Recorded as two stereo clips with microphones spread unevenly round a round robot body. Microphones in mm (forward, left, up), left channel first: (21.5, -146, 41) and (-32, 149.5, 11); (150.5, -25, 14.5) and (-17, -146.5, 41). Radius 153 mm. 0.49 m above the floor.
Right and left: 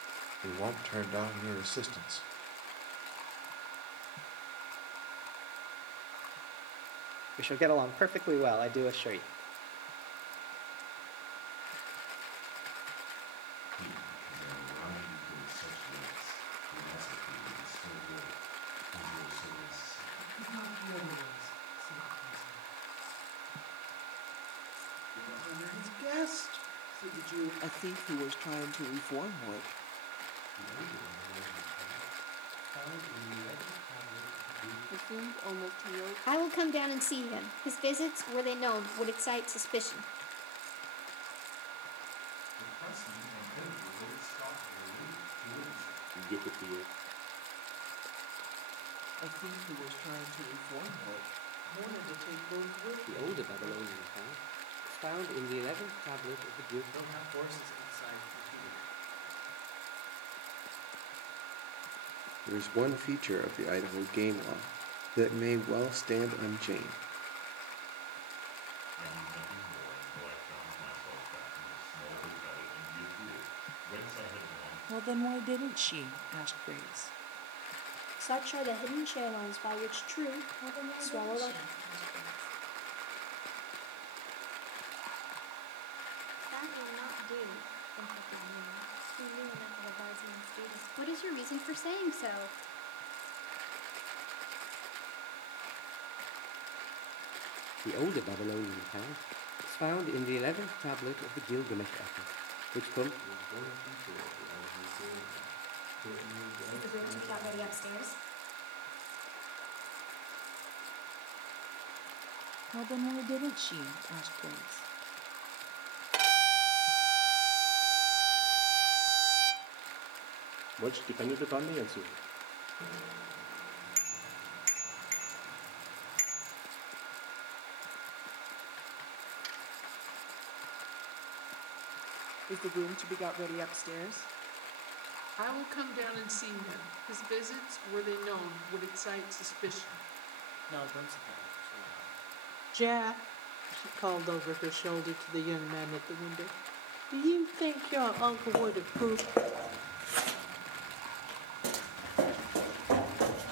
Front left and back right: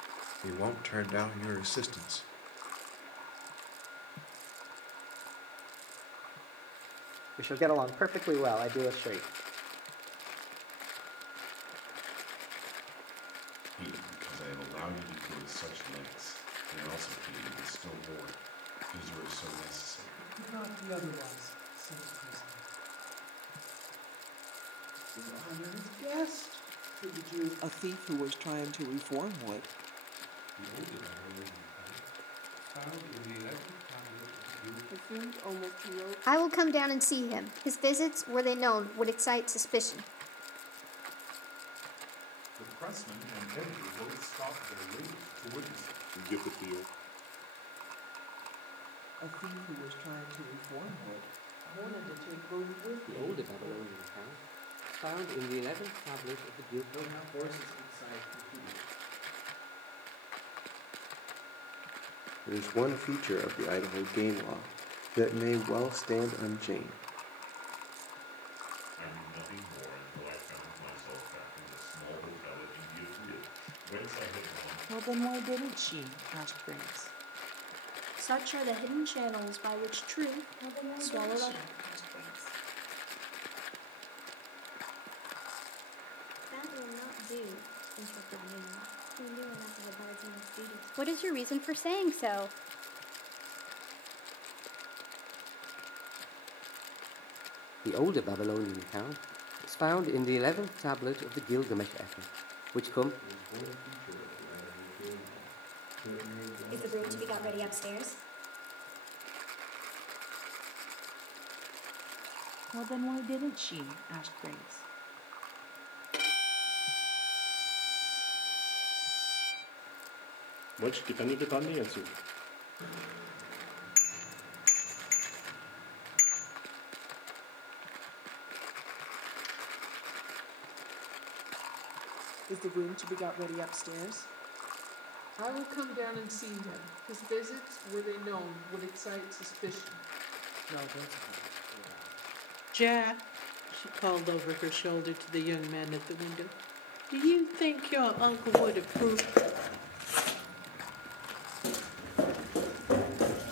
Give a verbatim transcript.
We won't turn down your assistance. We shall get along perfectly well, I do assure you. Because I have allowed you to go to such lengths, and also for you to still more, because you are so necessary. It could not be otherwise, said the prisoner. You are under his guest, said the Jew. A thief who was trying to reform would. The only other found in the eleventh tablet. I will come down and see him. His visits, were they known, would excite suspicion. The pressman and editor both stopped their lead to witness it. To give it to you. A thief who was trying to reform would. Wanted to take both with him. The older Babylonian account is found in the eleventh tablet of the Greek. They have voices inside the key. There is one feature of the Idaho game law that may well stand unchanged. I'm nothing more until I found myself back in the small hotel at India Theater, whence I had gone. Well, then why didn't she? Asked Grace. Such are the hidden channels by which truth well, swallowed up. That will not do, insisted Nina, who knew enough of a guardsman's duties. What is your reason for saying so? The older Babylonian account is found in the eleventh tablet of the Gilgamesh epic, which comes... Is the room to be got ready upstairs? Well, then why didn't she? Asked Grace. Much depended upon the answer. Is the room to be got ready upstairs? I will come down and see him. His visits, were they known, would excite suspicion. No, don't. Jack, she called over her shoulder to the young man at the window. Do you think your uncle would approve?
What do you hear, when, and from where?
0.4 s a man speaking: 30° left, 1.7 m
7.4 s a man speaking: 140° left, 0.8 m
13.8 s a man speaking: 50° right, 4.5 m
20.2 s a woman speaking: 40° right, 5.5 m
25.1 s a woman speaking: 140° left, 2.5 m
27.6 s a woman speaking: 130° right, 0.7 m
30.6 s a man speaking: 10° right, 5.5 m
34.9 s a woman speaking: 135° left, 0.9 m
36.3 s a woman speaking: 15° right, 0.9 m
42.6 s a man speaking: 40° right, 8 m
46.1 s a man speaking: 40° left, 1.1 m
49.2 s a woman speaking: 155° left, 2.5 m
51.6 s a woman speaking: 140° left, 3.5 m
53.1 s a man speaking: 150° left, 1.2 m
56.9 s a man speaking: 105° left, 5.5 m
62.5 s a man speaking: 95° left, 1.0 m
69.0 s a man speaking: 10° left, 9 m
74.9 s a woman speaking: 140° left, 0.8 m
78.2 s a woman speaking: 145° right, 1.1 m
80.6 s a woman speaking: 5° right, 4 m
86.5 s a woman speaking: 95° left, 1.3 m
91.0 s a woman speaking: 40° right, 0.9 m
97.8 s a man speaking: 20° right, 0.9 m
103.2 s a man speaking: 45° left, 3 m
106.7 s a woman speaking: 90° right, 5.5 m
112.7 s a woman speaking: 120° left, 0.7 m
116.1 s a violin: 100° left, 1.0 m
120.8 s a man speaking: 40° left, 1.2 m
122.8 s a bicycle bell: 30° left, 5 m
129.4 s a finger snap: 75° left, 10 m
132.5 s a woman speaking: 165° left, 1.0 m
135.4 s a woman speaking: 140° left, 1.9 m
140.7 s a man speaking: 85° left, 2 m
142.7 s a woman speaking: 30° left, 1.3 m
148.2 s footsteps: 50° right, 2.5 m; by 153.5 s 85° left, 6.5 m